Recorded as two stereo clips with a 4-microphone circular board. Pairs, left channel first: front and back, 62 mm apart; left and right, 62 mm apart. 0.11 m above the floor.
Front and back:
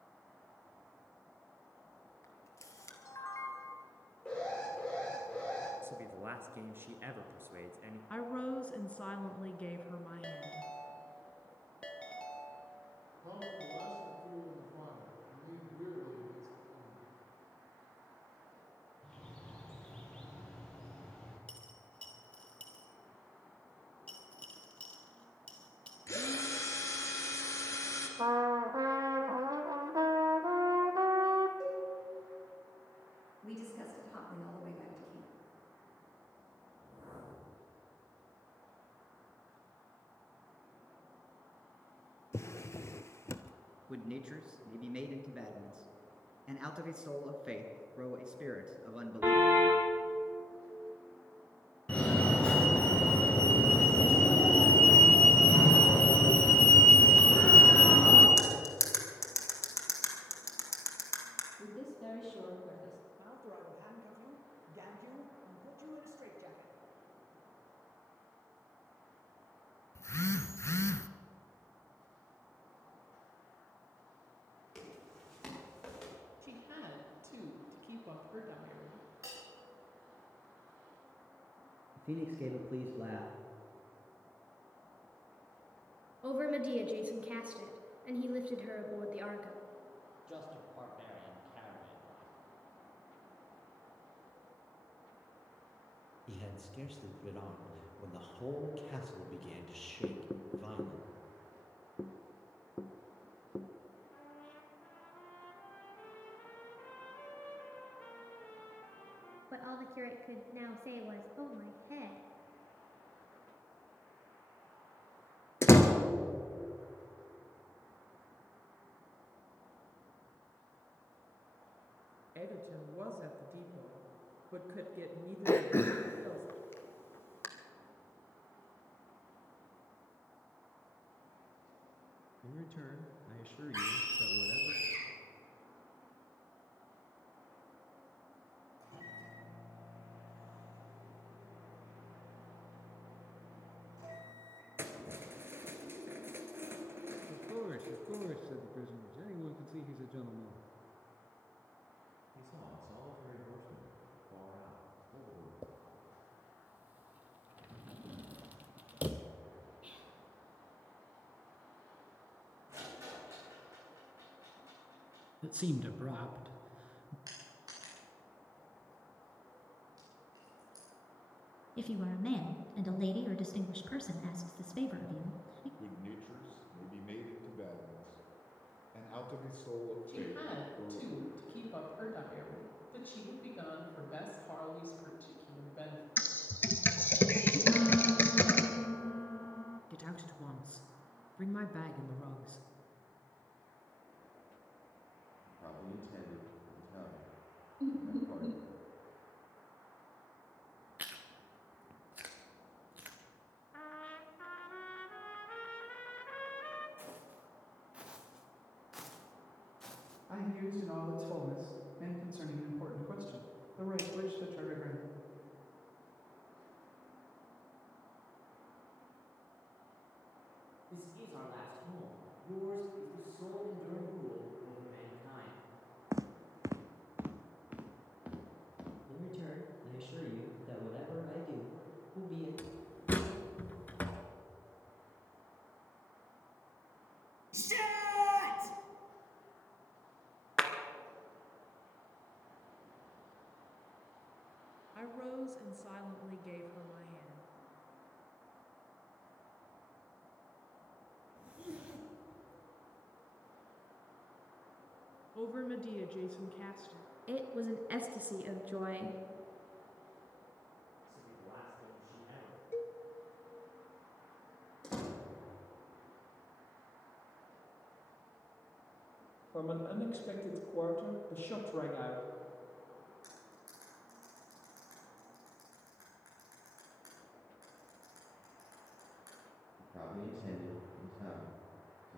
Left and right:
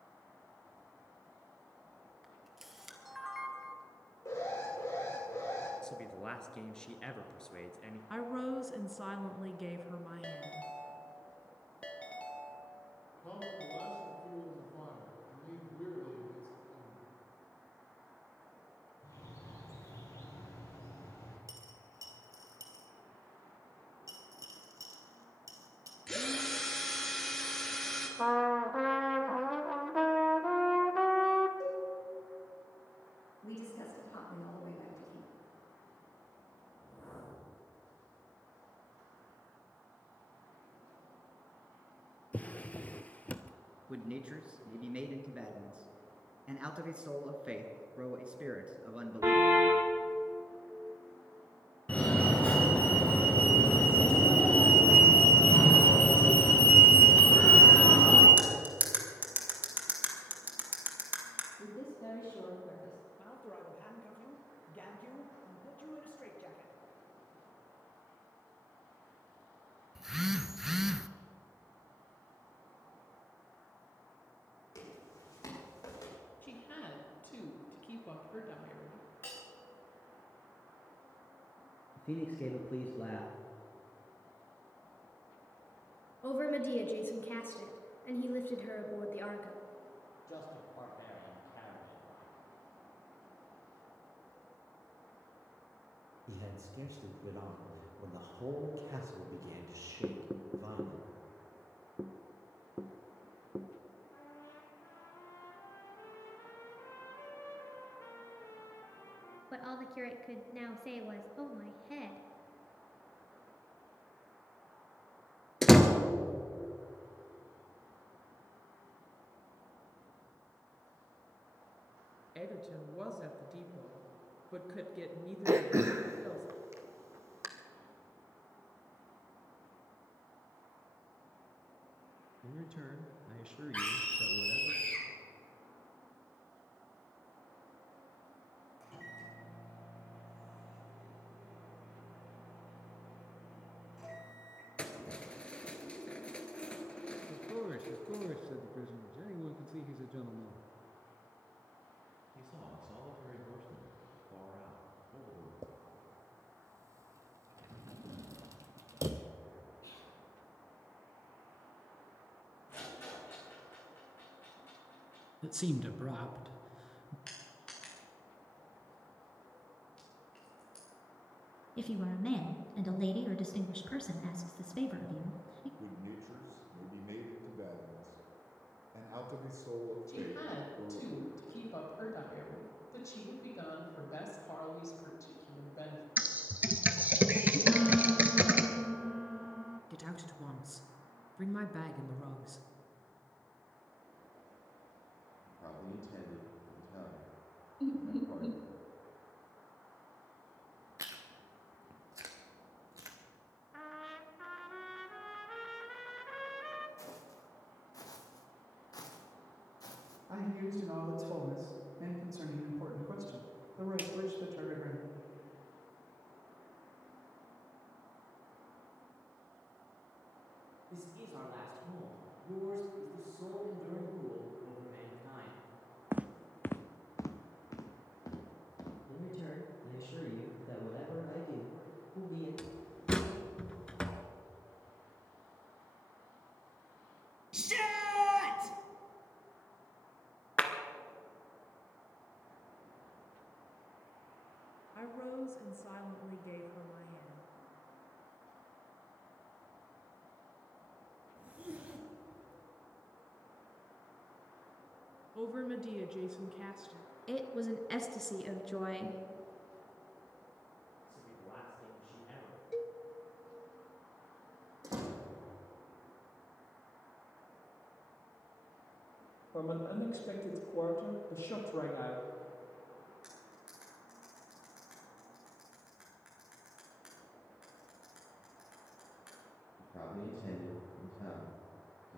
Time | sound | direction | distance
2.2 | a camera shutter | 5° right | 1.7 m
4.2 | an alarm | 75° left | 8 m
5.8 | a man speaking | 160° left | 1.4 m
8.1 | a woman speaking | straight ahead | 1.1 m
10.2 | a ringtone | 45° left | 0.9 m
13.2 | a man speaking | 155° left | 5 m
19.0 | a bird | 75° left | 3 m
21.5 | a dropped coin | 70° right | 1.7 m
26.1 | a drill | 10° left | 2.5 m
28.2 | a trumpet | straight behind | 1.0 m
31.6 | a cowbell | 100° left | 5.5 m
33.4 | a woman speaking | 90° left | 8 m
36.7 | a whoosh | 145° left | 6 m
42.3 | a drawer | 30° left | 0.5 m
43.9 | a man speaking | 130° right | 1.5 m
49.2 | a car horn | 125° right | 3 m
51.9 | a fire alarm | 50° left | 2.5 m
58.4 | cutlery clinking | 35° right | 2 m
61.6 | a woman speaking | 85° left | 3.5 m
63.2 | a woman speaking | 150° left | 3 m
70.0 | a phone buzzing | 5° right | 0.5 m
74.8 | footsteps | 85° left | 7 m
76.4 | a woman speaking | 145° left | 3 m
79.2 | a bell | 145° left | 4.5 m
82.0 | a man speaking | 140° left | 1.6 m
86.2 | a woman speaking | 125° left | 2.0 m
90.3 | a man speaking | 105° left | 4 m
96.3 | a man speaking | 85° right | 3 m
100.0 | knocking | 55° right | 0.9 m
104.1 | a trumpet | 60° left | 2.5 m
109.5 | a woman speaking | straight behind | 1.5 m
115.6 | a door slam | 10° left | 1.5 m
122.3 | a woman speaking | 170° right | 1.9 m
125.5 | throat clearing | 50° right | 1.1 m
132.4 | a man speaking | 35° right | 1.1 m
133.7 | a scream | 155° left | 4.5 m
138.8 | a microwave | 175° right | 6 m
144.8 | keys jangling | 155° left | 1.4 m
147.3 | a man speaking | 140° right | 1.1 m
152.3 | a man speaking | 160° right | 3 m
155.6 | a drawer | 120° right | 1.0 m
159.8 | whispering | 110° left | 3 m
162.7 | a rattle | 140° left | 5.5 m
165.4 | a man speaking | 160° right | 1.1 m
167.3 | crushing | 170° left | 4.5 m
171.8 | a woman speaking | 45° left | 1.3 m
175.8 | a man speaking | 65° right | 2.5 m
180.1 | a woman speaking | 65° left | 5.5 m
186.2 | typing on a keyboard | 40° right | 1.1 m
187.7 | a piano | 10° left | 0.7 m
189.9 | a woman speaking | straight ahead | 1.3 m
195.5 | a man speaking | 55° left | 3.5 m
197.8 | laughter | straight behind | 3.5 m
201.0 | chewing | 120° right | 1.5 m
203.7 | a trumpet | 5° right | 1.0 m
207.0 | footsteps | 125° left | 2 m
210.3 | a man speaking | 110° right | 5 m
214.0 | a snare drum | 145° right | 1.1 m
220.9 | a man speaking | 125° right | 5 m
226.1 | footsteps | 145° right | 0.5 m
229.1 | a man speaking | 100° left | 3.5 m
232.6 | a door slam | 30° left | 1.0 m
237.5 | a shout | 165° right | 1.7 m
240.6 | a clap | 65° left | 1.1 m
244.9 | a woman speaking | 90° left | 1.7 m
251.4 | a zipper | 130° right | 2 m
255.3 | a woman speaking | 30° right | 1.1 m
257.3 | a woman speaking | 170° left | 1.4 m
261.1 | a man speaking | 150° left | 4.5 m
262.7 | a cowbell | 5° left | 1.3 m
264.8 | a door slam | 75° right | 4.5 m
269.5 | a woman speaking | 55° left | 3.5 m
273.2 | cutlery clinking | 165° right | 6 m
279.8 | a man speaking | 115° left | 4 m